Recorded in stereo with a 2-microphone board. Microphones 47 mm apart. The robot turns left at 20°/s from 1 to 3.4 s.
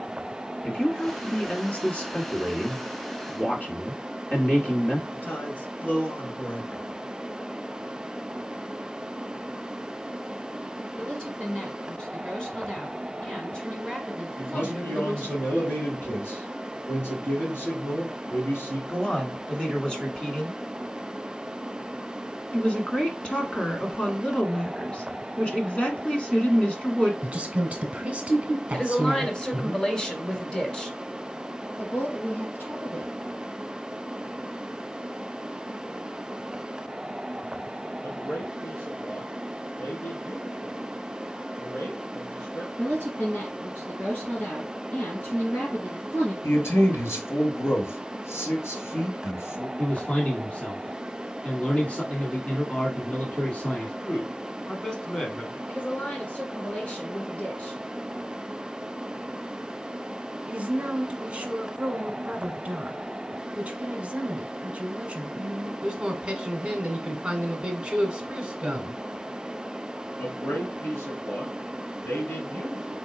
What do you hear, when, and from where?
0.6 s a woman speaking: 120° left, 1.5 m; by 5.0 s 70° left, 1.5 m
5.1 s a man speaking: 40° left (ahead or behind), 2.0 m
11.0 s a woman speaking: 20° left (ahead or behind), 1.6 m
14.4 s a man speaking: 55° left (ahead or behind), 3.5 m
18.9 s a man speaking: 20° left (ahead or behind), 1.2 m
22.5 s a woman speaking: 25° left (ahead or behind), 1.5 m
27.2 s a woman speaking: 25° right (ahead or behind), 1.2 m
28.7 s a woman speaking: 15° left (ahead or behind), 1.7 m
31.8 s a woman speaking: 40° left (ahead or behind), 3 m
38.0 s a man speaking: 45° left (ahead or behind), 3 m
42.8 s a woman speaking: 40° left (ahead or behind), 2.5 m
46.4 s a man speaking: 65° left (ahead or behind), 2.5 m
49.8 s a man speaking: 30° left (ahead or behind), 1.6 m
54.0 s a man speaking: 20° left (ahead or behind), 1.0 m
55.7 s a woman speaking: 30° left (ahead or behind), 1.5 m
60.5 s a woman speaking: 25° right (ahead or behind), 1.2 m
65.8 s a man speaking: 20° right (ahead or behind), 1.0 m
70.2 s a man speaking: 50° left (ahead or behind), 3 m